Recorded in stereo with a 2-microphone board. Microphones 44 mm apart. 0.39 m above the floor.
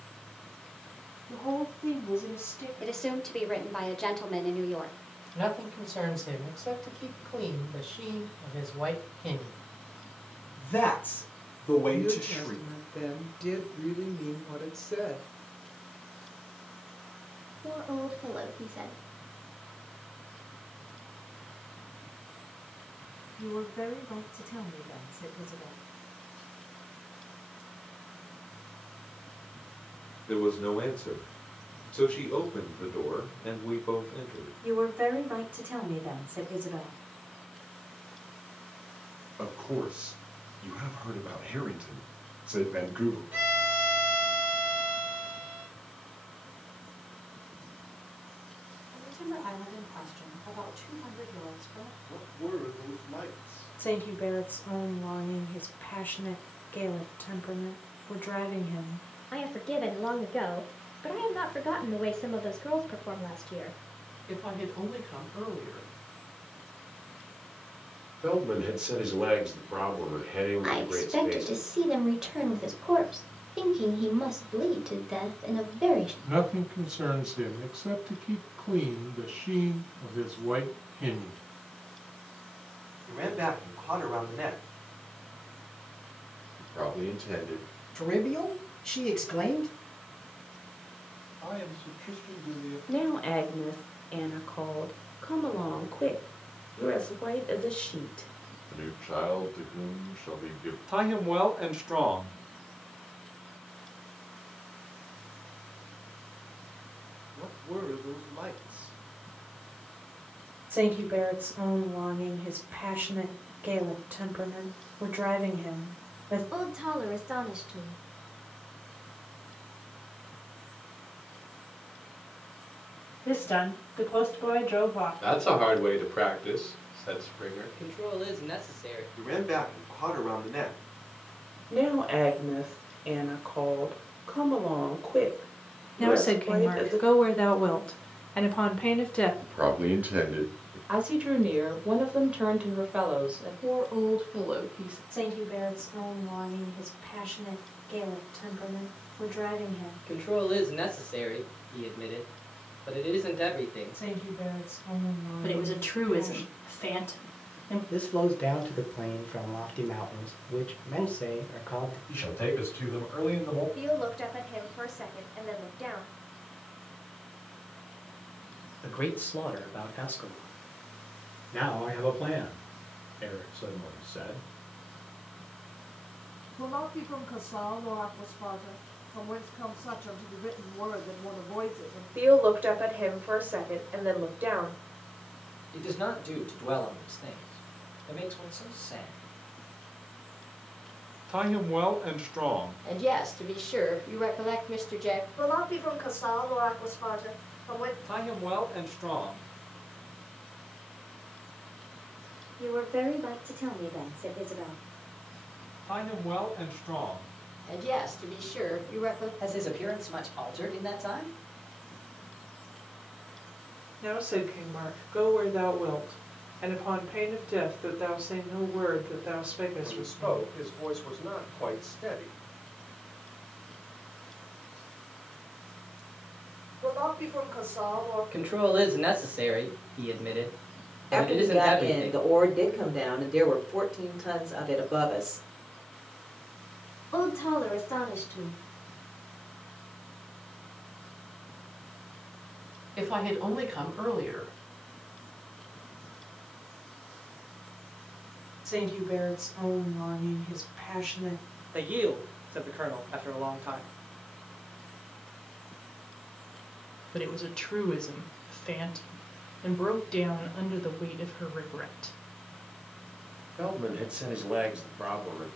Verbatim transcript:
The whole thing was a mistake. It assumed to be written by a gentleman in New York. Nothing concerns him except to keep clean the sheen of his white penny. That's the way New to Testament shriek. Then did really mean what it said. Poor old Philip, he said. You were very right to tell me then, said Isabel. There was no answer, so she opened the door, and we both entered. You were very right to tell me then, said Isabel. Of course, you have heard about Harrington, said Van Gogh. The timber island in question, about two hundred yards from it. What were those lights? Saint Hubert's own longing, his passionate Gaelic temperament, were driving him. I have forgiven long ago, but I have not forgotten the way some of those girls performed last year. If I had only come earlier. Feldman had set his legs the problem of heading I the great space. I expected to see them return with his corpse, thinking he must bleed to death in a very... Nothing concerns him except to keep clean the sheen of his white penny. He ran back and caught her around the neck. Probably intended. Trivial? She exclaimed. I am Sir Tristram Julia. Now, Agnes, Anna called. Come along, quick. You're as white as a sheet. A new child to whom shall be given. Tie him well and strong. What were those lights? Saint Hubert's own longing, his passionate Gaelic temperament, were driving him. But old Toller astonished me. This done, the postboy drove off. That's a hard way to practice, said Springer. Control is necessary. He ran back and caught her around the neck. Now, Agnes, Anna called. Come along, quick. Now, said King Mark, go where thou wilt, and upon pain of death. Probably intended. As he drew near, one of them turned to her fellows, and poor old Philip, he said. Saint Hubert's own longing, his passionate Gaelic temperament, were driving him. Control is necessary, he admitted. But it isn't everything. Saint Hubert's own longing. But it was a truism, a phantom. And this flows down to the plain from lofty mountains, which men say are called. You shall take us to them early in the morning. Theo looked up at him for a second, and then looked down. A great slaughter about Ascalon. Now I have a plan, Eric suddenly said. Will not be from Casal nor Aquasparta, from whence comes such unto the written word that one avoids it. And Theo looked up at him for a second, and then looked down. It does not do to dwell on these things. It makes one so sad. Tie him well and strong. And yes, to be sure, you recollect, Mister Jack. Will not be from Casal nor Aquasparta, from whence... Tie him well and strong. You were very right to tell me then, said Isabel. Tie him well and strong. And yes, to be sure, you recollect... Has his appearance much altered in that time? Now, said King Mark, go where thou wilt, and upon pain of death that thou say no word that thou spakest. When he spoke, his voice was not quite steady. Will not be from Casal or... Control is necessary, he admitted. After we got in, the ore did come down, and there were fourteen tons of it above us. Old Toller astonished me. If I had only come earlier. Saint Hubert's own longing, his passionate... They yield, said the colonel after a long time. But it was a truism, a phantom, and broke down under the weight of her regret. Feldman had set his legs the problem of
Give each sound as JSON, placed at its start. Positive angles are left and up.
{"t": 1.3, "sound": "a woman speaking", "side_deg": 65, "distance_m": 3.0}
{"t": 2.8, "sound": "a woman speaking", "side_deg": 10, "distance_m": 1.0}
{"t": 5.3, "sound": "a man speaking", "side_deg": 5, "distance_m": 2.5}
{"t": 10.6, "sound": "a man speaking", "side_deg": 45, "distance_m": 1.6}
{"t": 11.9, "sound": "a woman speaking", "side_deg": 10, "distance_m": 1.1}
{"t": 17.6, "sound": "a woman speaking", "side_deg": -25, "distance_m": 0.8}
{"t": 23.4, "sound": "a woman speaking", "side_deg": 70, "distance_m": 3.0}
{"t": 30.3, "sound": "a man speaking", "side_deg": 25, "distance_m": 1.2}
{"t": 34.6, "sound": "a woman speaking", "side_deg": -40, "distance_m": 2.5}
{"t": 39.4, "sound": "a man speaking", "side_deg": -25, "distance_m": 1.5}
{"t": 43.3, "sound": "a violin", "side_deg": -35, "distance_m": 2.5}
{"t": 48.9, "sound": "a woman speaking", "side_deg": -5, "distance_m": 3.0}
{"t": 52.1, "sound": "a man speaking", "side_deg": 55, "distance_m": 1.8}
{"t": 53.8, "sound": "a woman speaking", "side_deg": 45, "distance_m": 1.1}
{"t": 59.3, "sound": "a woman speaking", "side_deg": 15, "distance_m": 1.0}
{"t": 64.3, "sound": "a woman speaking", "side_deg": -10, "distance_m": 1.5}
{"t": 68.2, "sound": "a man speaking", "side_deg": -15, "distance_m": 1.5}
{"t": 70.6, "sound": "a woman speaking", "side_deg": -10, "distance_m": 1.3}
{"t": 76.2, "sound": "a man speaking", "side_deg": -10, "distance_m": 1.9}
{"t": 83.1, "sound": "a man speaking", "side_deg": -35, "distance_m": 2.5}
{"t": 86.6, "sound": "a man speaking", "side_deg": 0, "distance_m": 1.4}
{"t": 88.0, "sound": "a man speaking", "side_deg": 15, "distance_m": 2.0}
{"t": 91.4, "sound": "a man speaking", "side_deg": 25, "distance_m": 2.5}
{"t": 92.9, "sound": "a woman speaking", "side_deg": 25, "distance_m": 1.1}
{"t": 98.7, "sound": "a man speaking", "side_deg": 20, "distance_m": 1.0}
{"t": 100.9, "sound": "a man speaking", "side_deg": -20, "distance_m": 0.9}
{"t": 107.4, "sound": "a man speaking", "side_deg": -35, "distance_m": 1.0}
{"t": 110.7, "sound": "a woman speaking", "side_deg": -40, "distance_m": 1.2}
{"t": 116.5, "sound": "a woman speaking", "side_deg": -20, "distance_m": 1.0}
{"t": 123.2, "sound": "a woman speaking", "side_deg": 60, "distance_m": 2.0}
{"t": 125.2, "sound": "a man speaking", "side_deg": 15, "distance_m": 1.9}
{"t": 127.8, "sound": "a man speaking", "side_deg": 5, "distance_m": 1.2}
{"t": 129.2, "sound": "a man speaking", "side_deg": 0, "distance_m": 2.5}
{"t": 131.7, "sound": "a woman speaking", "side_deg": -10, "distance_m": 1.3}
{"t": 136.0, "sound": "a woman speaking", "side_deg": 25, "distance_m": 0.9}
{"t": 139.4, "sound": "a man speaking", "side_deg": -40, "distance_m": 1.0}
{"t": 140.9, "sound": "a woman speaking", "side_deg": -25, "distance_m": 1.2}
{"t": 143.6, "sound": "a woman speaking", "side_deg": -30, "distance_m": 1.1}
{"t": 145.1, "sound": "a woman speaking", "side_deg": 15, "distance_m": 2.0}
{"t": 150.1, "sound": "a man speaking", "side_deg": 25, "distance_m": 1.5}
{"t": 153.9, "sound": "a woman speaking", "side_deg": 60, "distance_m": 3.0}
{"t": 155.4, "sound": "a woman speaking", "side_deg": 65, "distance_m": 2.5}
{"t": 157.9, "sound": "a man speaking", "side_deg": 30, "distance_m": 1.3}
{"t": 162.1, "sound": "a man speaking", "side_deg": 60, "distance_m": 3.0}
{"t": 163.8, "sound": "a woman speaking", "side_deg": 0, "distance_m": 1.1}
{"t": 168.8, "sound": "a man speaking", "side_deg": 45, "distance_m": 1.4}
{"t": 171.5, "sound": "a man speaking", "side_deg": 15, "distance_m": 1.4}
{"t": 176.6, "sound": "a woman speaking", "side_deg": 55, "distance_m": 2.5}
{"t": 182.2, "sound": "a woman speaking", "side_deg": -45, "distance_m": 1.2}
{"t": 185.7, "sound": "a man speaking", "side_deg": 35, "distance_m": 2.0}
{"t": 191.3, "sound": "a man speaking", "side_deg": -25, "distance_m": 0.8}
{"t": 192.8, "sound": "a woman speaking", "side_deg": 5, "distance_m": 0.9}
{"t": 195.4, "sound": "a woman speaking", "side_deg": 70, "distance_m": 3.0}
{"t": 198.1, "sound": "a man speaking", "side_deg": 0, "distance_m": 1.1}
{"t": 202.6, "sound": "a woman speaking", "side_deg": -45, "distance_m": 1.2}
{"t": 205.8, "sound": "a man speaking", "side_deg": 40, "distance_m": 2.5}
{"t": 207.7, "sound": "a woman speaking", "side_deg": 5, "distance_m": 1.9}
{"t": 209.4, "sound": "a man speaking", "side_deg": -10, "distance_m": 2.5}
{"t": 214.0, "sound": "a woman speaking", "side_deg": -25, "distance_m": 1.4}
{"t": 219.8, "sound": "a man speaking", "side_deg": 5, "distance_m": 1.7}
{"t": 226.8, "sound": "a woman speaking", "side_deg": -55, "distance_m": 1.6}
{"t": 228.3, "sound": "a man speaking", "side_deg": -35, "distance_m": 1.5}
{"t": 231.1, "sound": "a woman speaking", "side_deg": -5, "distance_m": 1.3}
{"t": 237.1, "sound": "a woman speaking", "side_deg": 75, "distance_m": 3.0}
{"t": 243.0, "sound": "a woman speaking", "side_deg": -10, "distance_m": 3.0}
{"t": 248.7, "sound": "a woman speaking", "side_deg": -5, "distance_m": 2.5}
{"t": 251.7, "sound": "a man speaking", "side_deg": -40, "distance_m": 1.0}
{"t": 257.1, "sound": "a woman speaking", "side_deg": 20, "distance_m": 1.0}
{"t": 263.6, "sound": "a man speaking", "side_deg": -25, "distance_m": 1.3}